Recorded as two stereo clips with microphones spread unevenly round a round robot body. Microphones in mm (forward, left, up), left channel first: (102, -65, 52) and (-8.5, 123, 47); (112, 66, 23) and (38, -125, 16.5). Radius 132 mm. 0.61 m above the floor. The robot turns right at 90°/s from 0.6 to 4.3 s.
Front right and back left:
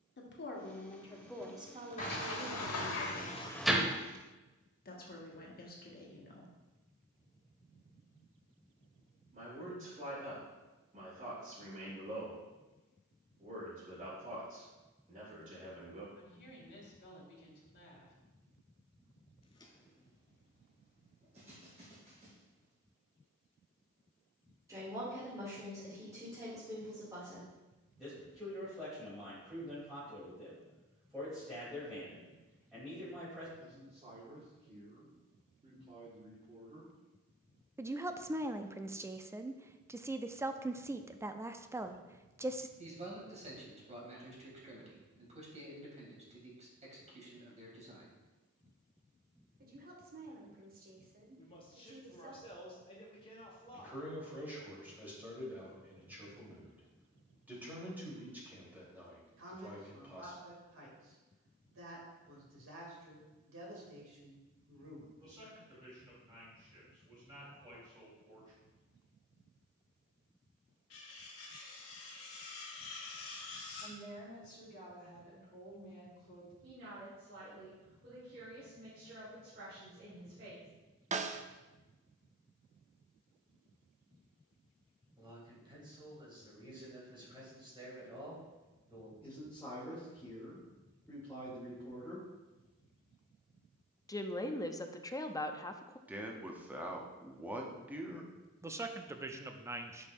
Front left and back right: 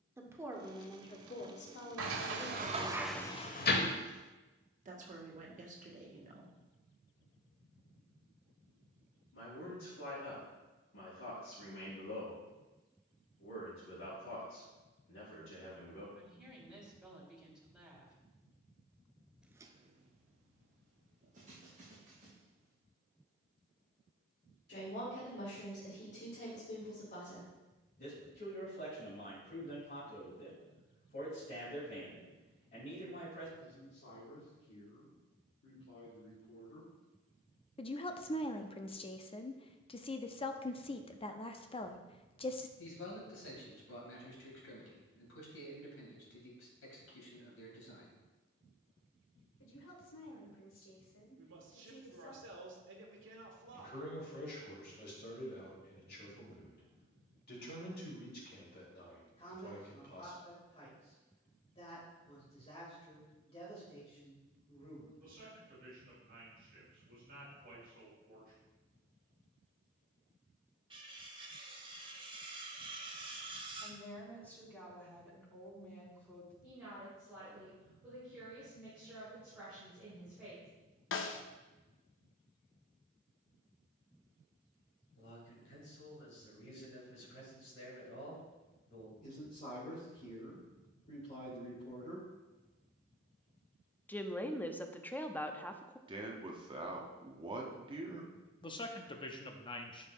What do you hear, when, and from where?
0.2 s a woman speaking: 35° right, 1.6 m; by 3.0 s straight behind, 1.6 m
2.0 s a sliding door: 120° right, 1.0 m; by 4.0 s 55° left, 1.0 m
4.8 s a woman speaking: 85° right, 1.6 m
9.3 s a man speaking: 70° left, 3 m
16.1 s a woman speaking: 25° right, 3 m
19.4 s footsteps: 25° right, 0.6 m; by 22.7 s 175° right, 4 m
24.7 s a woman speaking: 50° left, 2.5 m
28.0 s a man speaking: 30° left, 3.5 m
33.6 s a man speaking: 65° left, 1.8 m
37.8 s a woman speaking: 65° left, 0.5 m
42.8 s a man speaking: 65° left, 3 m
49.6 s a woman speaking: 80° left, 2.0 m
51.4 s a man speaking: 125° right, 1.5 m
53.7 s a man speaking: 40° left, 3.5 m
59.4 s a man speaking: 135° left, 2.5 m
65.2 s a man speaking: 165° right, 4 m
70.9 s cutlery clinking: 45° right, 1.6 m
73.8 s a woman speaking: 15° right, 4 m
76.6 s a woman speaking: 165° left, 3.5 m
81.1 s a snare drum: 65° left, 0.6 m
85.2 s a man speaking: 55° left, 3 m
89.2 s a man speaking: 20° left, 2.5 m
94.1 s a woman speaking: 5° right, 0.6 m
96.1 s a man speaking: 165° right, 0.9 m
98.6 s a man speaking: 70° left, 0.6 m